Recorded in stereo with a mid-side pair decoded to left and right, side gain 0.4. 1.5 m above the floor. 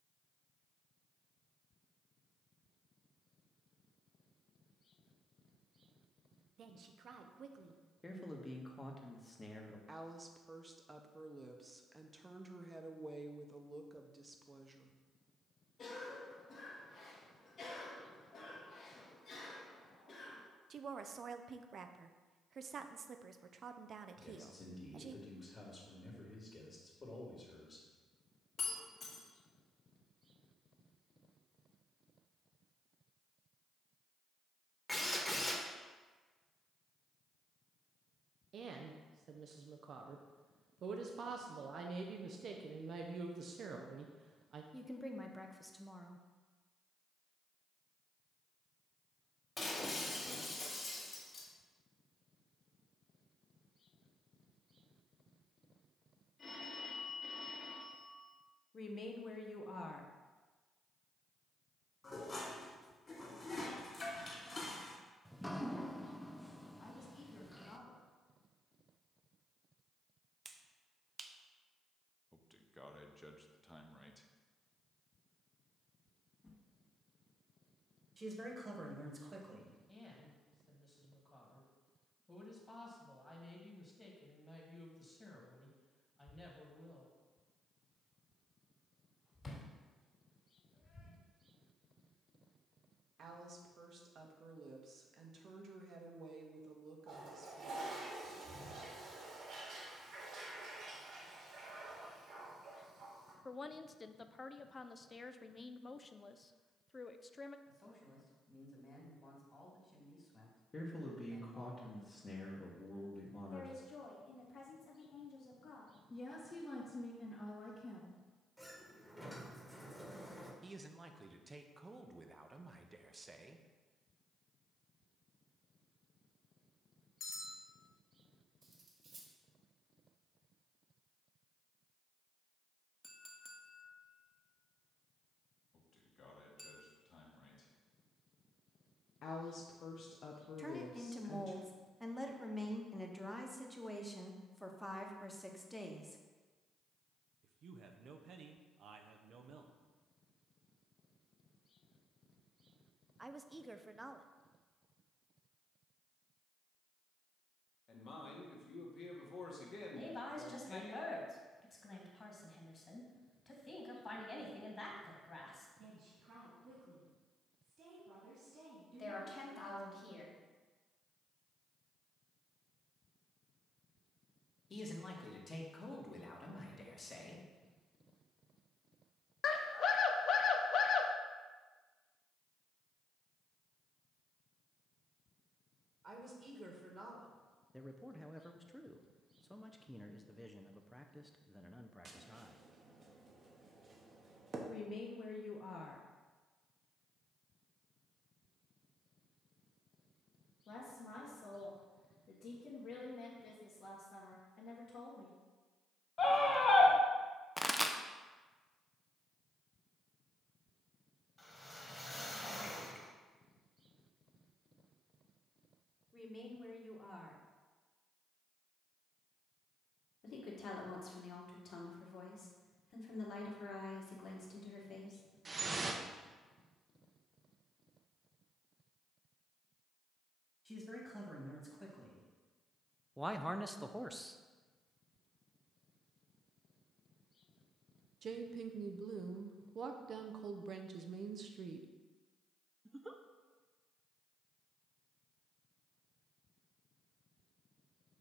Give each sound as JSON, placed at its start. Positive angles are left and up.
{"t": 6.6, "sound": "a woman speaking", "azimuth_deg": -65, "distance_m": 0.8}
{"t": 8.0, "sound": "a man speaking", "azimuth_deg": 25, "distance_m": 1.4}
{"t": 9.9, "sound": "a woman speaking", "azimuth_deg": -25, "distance_m": 1.0}
{"t": 15.8, "sound": "a cough", "azimuth_deg": 50, "distance_m": 1.7}
{"t": 20.7, "sound": "a woman speaking", "azimuth_deg": -55, "distance_m": 0.6}
{"t": 24.1, "sound": "a man speaking", "azimuth_deg": 35, "distance_m": 2.0}
{"t": 28.6, "sound": "breaking glass", "azimuth_deg": 55, "distance_m": 1.9}
{"t": 34.9, "sound": "a drill", "azimuth_deg": 10, "distance_m": 1.5}
{"t": 38.5, "sound": "a woman speaking", "azimuth_deg": -60, "distance_m": 0.7}
{"t": 44.7, "sound": "a woman speaking", "azimuth_deg": 5, "distance_m": 0.8}
{"t": 49.6, "sound": "breaking glass", "azimuth_deg": 35, "distance_m": 2.5}
{"t": 56.4, "sound": "a phone ringing", "azimuth_deg": 40, "distance_m": 2.0}
{"t": 58.7, "sound": "a woman speaking", "azimuth_deg": 45, "distance_m": 1.0}
{"t": 62.0, "sound": "dishes clattering", "azimuth_deg": 35, "distance_m": 2.5}
{"t": 65.2, "sound": "dripping", "azimuth_deg": 0, "distance_m": 0.5}
{"t": 66.8, "sound": "a woman speaking", "azimuth_deg": 35, "distance_m": 2.5}
{"t": 70.5, "sound": "a finger snap", "azimuth_deg": -45, "distance_m": 0.6}
{"t": 72.3, "sound": "a man speaking", "azimuth_deg": 5, "distance_m": 0.9}
{"t": 76.4, "sound": "a whoosh", "azimuth_deg": 30, "distance_m": 2.0}
{"t": 78.2, "sound": "a man speaking", "azimuth_deg": -35, "distance_m": 1.4}
{"t": 79.9, "sound": "a woman speaking", "azimuth_deg": 15, "distance_m": 1.8}
{"t": 86.3, "sound": "a thud", "azimuth_deg": 35, "distance_m": 2.5}
{"t": 93.2, "sound": "a woman speaking", "azimuth_deg": -65, "distance_m": 1.2}
{"t": 97.1, "sound": "a toilet flushing", "azimuth_deg": -70, "distance_m": 1.9}
{"t": 103.5, "sound": "a woman speaking", "azimuth_deg": 35, "distance_m": 0.5}
{"t": 107.7, "sound": "a man speaking", "azimuth_deg": 35, "distance_m": 2.5}
{"t": 110.7, "sound": "a man speaking", "azimuth_deg": 35, "distance_m": 1.5}
{"t": 113.5, "sound": "a woman speaking", "azimuth_deg": 65, "distance_m": 1.1}
{"t": 116.1, "sound": "a woman speaking", "azimuth_deg": 40, "distance_m": 1.5}
{"t": 118.6, "sound": "a sliding door", "azimuth_deg": -5, "distance_m": 1.4}
{"t": 120.6, "sound": "a man speaking", "azimuth_deg": -25, "distance_m": 0.8}
{"t": 127.2, "sound": "a bell", "azimuth_deg": 70, "distance_m": 1.1}
{"t": 128.6, "sound": "cutlery clinking", "azimuth_deg": -55, "distance_m": 1.9}
{"t": 133.0, "sound": "a clink", "azimuth_deg": 5, "distance_m": 1.2}
{"t": 135.7, "sound": "a man speaking", "azimuth_deg": 60, "distance_m": 2.0}
{"t": 139.2, "sound": "a woman speaking", "azimuth_deg": 65, "distance_m": 0.7}
{"t": 140.6, "sound": "a woman speaking", "azimuth_deg": 0, "distance_m": 1.2}
{"t": 147.4, "sound": "a man speaking", "azimuth_deg": -70, "distance_m": 0.7}
{"t": 153.2, "sound": "a woman speaking", "azimuth_deg": -15, "distance_m": 0.6}
{"t": 157.9, "sound": "a man speaking", "azimuth_deg": 60, "distance_m": 1.6}
{"t": 159.9, "sound": "a woman speaking", "azimuth_deg": 35, "distance_m": 2.5}
{"t": 165.8, "sound": "a woman speaking", "azimuth_deg": -65, "distance_m": 2.0}
{"t": 169.0, "sound": "a woman speaking", "azimuth_deg": 50, "distance_m": 2.0}
{"t": 174.7, "sound": "a man speaking", "azimuth_deg": 35, "distance_m": 1.7}
{"t": 179.4, "sound": "a scream", "azimuth_deg": 65, "distance_m": 0.9}
{"t": 186.0, "sound": "a woman speaking", "azimuth_deg": -40, "distance_m": 1.5}
{"t": 187.7, "sound": "a man speaking", "azimuth_deg": 5, "distance_m": 0.6}
{"t": 192.1, "sound": "tapping", "azimuth_deg": -50, "distance_m": 1.1}
{"t": 194.7, "sound": "a woman speaking", "azimuth_deg": 55, "distance_m": 0.7}
{"t": 200.7, "sound": "a woman speaking", "azimuth_deg": 60, "distance_m": 1.6}
{"t": 206.2, "sound": "a scream", "azimuth_deg": 50, "distance_m": 2.0}
{"t": 207.6, "sound": "a pop", "azimuth_deg": 0, "distance_m": 0.7}
{"t": 211.4, "sound": "a whoosh", "azimuth_deg": 10, "distance_m": 1.7}
{"t": 216.1, "sound": "a woman speaking", "azimuth_deg": 20, "distance_m": 1.5}
{"t": 220.2, "sound": "a woman speaking", "azimuth_deg": 65, "distance_m": 1.8}
{"t": 225.4, "sound": "dripping", "azimuth_deg": -35, "distance_m": 0.9}
{"t": 230.7, "sound": "a man speaking", "azimuth_deg": 0, "distance_m": 1.6}
{"t": 233.2, "sound": "a man speaking", "azimuth_deg": -5, "distance_m": 0.6}
{"t": 238.2, "sound": "a woman speaking", "azimuth_deg": -55, "distance_m": 0.6}
{"t": 242.8, "sound": "a giggle", "azimuth_deg": -10, "distance_m": 0.6}